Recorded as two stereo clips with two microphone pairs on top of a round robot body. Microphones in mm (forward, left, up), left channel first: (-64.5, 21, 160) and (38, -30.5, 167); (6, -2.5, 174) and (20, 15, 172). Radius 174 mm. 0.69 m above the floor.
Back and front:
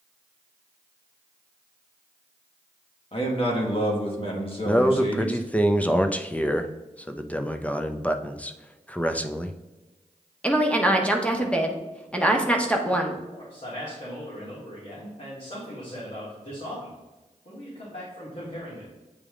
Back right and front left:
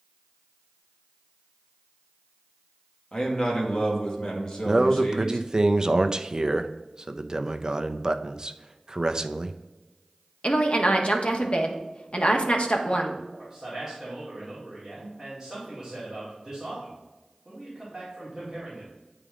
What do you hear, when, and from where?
3.1 s a man speaking: 175° left, 2 m
4.7 s a man speaking: 85° left, 0.7 m
10.4 s a woman speaking: 135° right, 1.3 m
13.3 s a man speaking: 140° left, 2 m